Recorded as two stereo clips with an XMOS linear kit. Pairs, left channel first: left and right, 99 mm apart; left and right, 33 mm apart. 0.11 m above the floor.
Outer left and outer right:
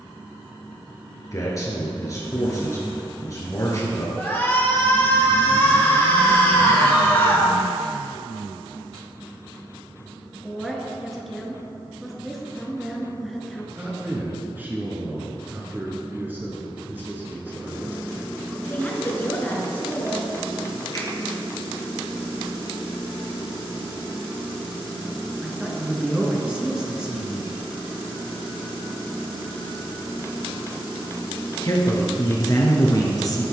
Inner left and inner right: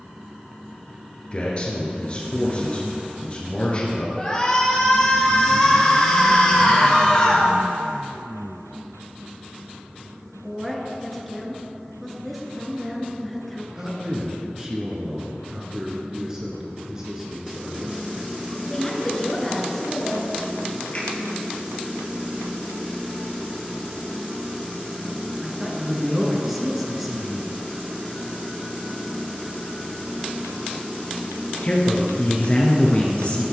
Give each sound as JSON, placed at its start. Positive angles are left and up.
{"t": 1.3, "sound": "a man speaking", "side_deg": 35, "distance_m": 1.6}
{"t": 4.2, "sound": "a shout", "side_deg": 20, "distance_m": 3.0}
{"t": 10.4, "sound": "a woman speaking", "side_deg": 0, "distance_m": 1.3}
{"t": 13.8, "sound": "a man speaking", "side_deg": -20, "distance_m": 1.5}
{"t": 18.7, "sound": "a woman speaking", "side_deg": 15, "distance_m": 1.4}
{"t": 20.9, "sound": "a finger snap", "side_deg": 40, "distance_m": 3.0}
{"t": 25.4, "sound": "a man speaking", "side_deg": -10, "distance_m": 1.4}
{"t": 31.6, "sound": "a man speaking", "side_deg": 35, "distance_m": 1.4}